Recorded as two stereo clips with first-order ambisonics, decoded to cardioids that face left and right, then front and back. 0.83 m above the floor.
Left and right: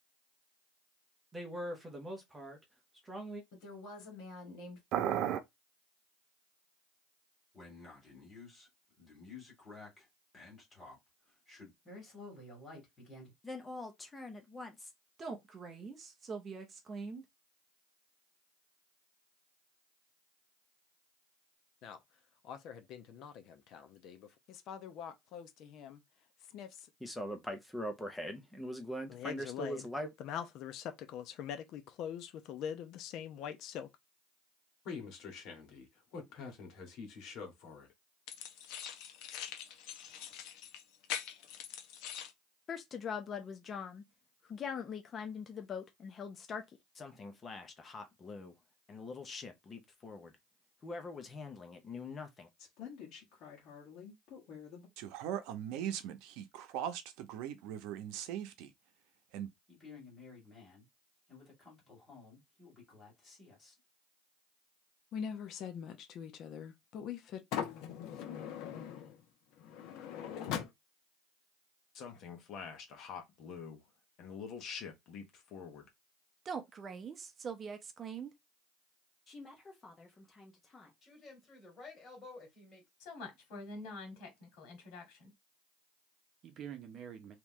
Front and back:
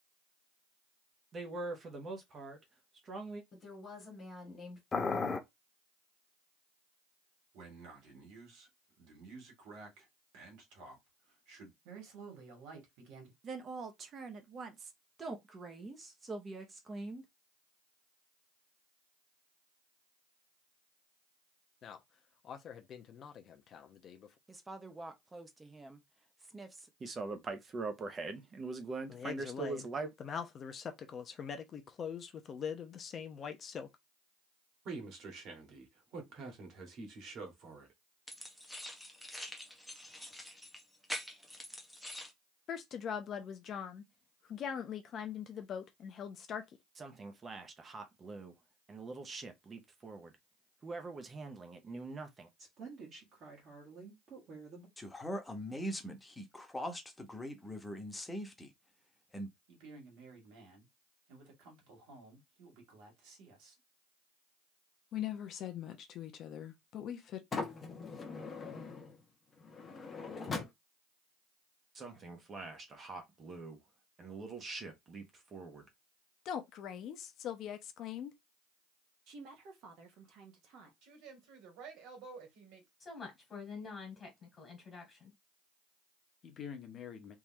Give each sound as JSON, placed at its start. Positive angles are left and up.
{"t": 1.3, "sound": "a man speaking", "azimuth_deg": -160, "distance_m": 1.0}
{"t": 3.5, "sound": "a woman speaking", "azimuth_deg": 65, "distance_m": 2.0}
{"t": 4.9, "sound": "boiling", "azimuth_deg": -70, "distance_m": 0.5}
{"t": 7.5, "sound": "a man speaking", "azimuth_deg": 160, "distance_m": 2.5}
{"t": 11.8, "sound": "a man speaking", "azimuth_deg": 160, "distance_m": 2.5}
{"t": 13.4, "sound": "a woman speaking", "azimuth_deg": 160, "distance_m": 0.7}
{"t": 15.2, "sound": "a woman speaking", "azimuth_deg": -130, "distance_m": 0.7}
{"t": 21.8, "sound": "a man speaking", "azimuth_deg": 55, "distance_m": 0.6}
{"t": 24.5, "sound": "a woman speaking", "azimuth_deg": 105, "distance_m": 0.6}
{"t": 27.0, "sound": "a man speaking", "azimuth_deg": 165, "distance_m": 0.6}
{"t": 29.1, "sound": "a man speaking", "azimuth_deg": 60, "distance_m": 0.6}
{"t": 34.9, "sound": "a man speaking", "azimuth_deg": 130, "distance_m": 1.6}
{"t": 38.3, "sound": "keys jangling", "azimuth_deg": 85, "distance_m": 0.7}
{"t": 42.7, "sound": "a woman speaking", "azimuth_deg": 40, "distance_m": 0.5}
{"t": 47.0, "sound": "a man speaking", "azimuth_deg": 130, "distance_m": 0.7}
{"t": 52.6, "sound": "a woman speaking", "azimuth_deg": 125, "distance_m": 1.4}
{"t": 55.0, "sound": "a man speaking", "azimuth_deg": -80, "distance_m": 0.7}
{"t": 59.7, "sound": "a man speaking", "azimuth_deg": 165, "distance_m": 2.0}
{"t": 65.1, "sound": "a woman speaking", "azimuth_deg": 45, "distance_m": 0.6}
{"t": 67.5, "sound": "a sliding door", "azimuth_deg": 70, "distance_m": 0.8}
{"t": 72.0, "sound": "a man speaking", "azimuth_deg": 120, "distance_m": 1.2}
{"t": 76.5, "sound": "a woman speaking", "azimuth_deg": -30, "distance_m": 0.6}
{"t": 79.3, "sound": "a woman speaking", "azimuth_deg": 160, "distance_m": 1.3}
{"t": 81.0, "sound": "a woman speaking", "azimuth_deg": 155, "distance_m": 2.5}
{"t": 83.0, "sound": "a woman speaking", "azimuth_deg": 70, "distance_m": 2.0}
{"t": 86.4, "sound": "a man speaking", "azimuth_deg": -50, "distance_m": 0.8}